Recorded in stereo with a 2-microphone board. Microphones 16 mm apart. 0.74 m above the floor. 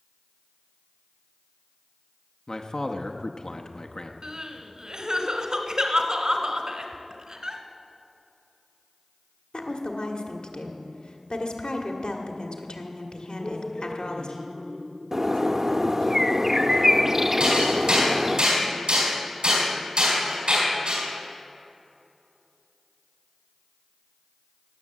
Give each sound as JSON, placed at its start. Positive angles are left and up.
{"t": 2.5, "sound": "a man speaking", "side_deg": 40, "distance_m": 0.8}
{"t": 4.2, "sound": "crying", "side_deg": -55, "distance_m": 1.4}
{"t": 9.5, "sound": "a woman speaking", "side_deg": 70, "distance_m": 1.6}
{"t": 13.3, "sound": "a man speaking", "side_deg": 65, "distance_m": 6.0}
{"t": 15.1, "sound": "a bird", "side_deg": -25, "distance_m": 0.6}
{"t": 17.4, "sound": "hammering", "side_deg": -80, "distance_m": 4.5}